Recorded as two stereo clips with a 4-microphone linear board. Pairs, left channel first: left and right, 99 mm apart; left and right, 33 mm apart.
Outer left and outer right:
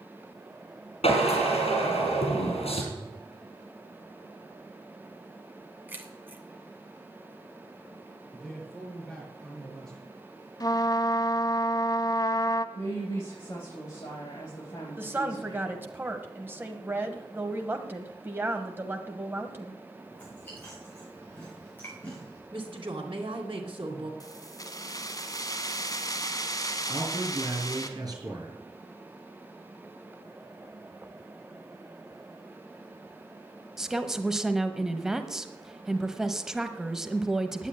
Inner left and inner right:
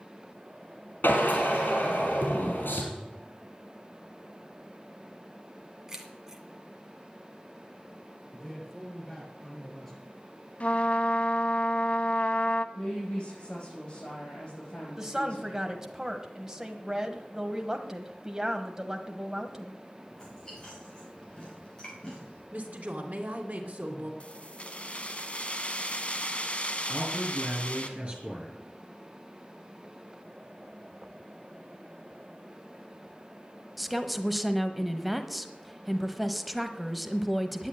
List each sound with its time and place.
1.0 s a drill: 80° left, 5 m
5.9 s keys jangling: 20° right (ahead or behind), 1.5 m
8.3 s a man speaking: 5° left (ahead or behind), 5.5 m
10.6 s a trumpet: 40° left (ahead or behind), 0.5 m
12.8 s a woman speaking: 35° left (ahead or behind), 8.5 m
15.0 s a woman speaking: 20° right (ahead or behind), 1.0 m
20.1 s chewing: 20° left (ahead or behind), 6 m
22.5 s a woman speaking: 55° right (ahead or behind), 2.5 m
24.2 s keys jangling: 40° left (ahead or behind), 1.2 m
26.9 s a man speaking: 40° right (ahead or behind), 4.5 m
33.8 s a woman speaking: 5° right (ahead or behind), 1.0 m